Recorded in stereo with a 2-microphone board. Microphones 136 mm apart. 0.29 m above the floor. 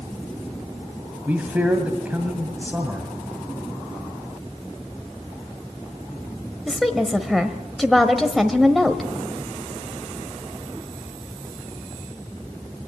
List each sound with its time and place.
1.3 s a man speaking: 15° right (ahead or behind), 1.8 m
6.7 s a woman speaking: centre (ahead or behind), 1.2 m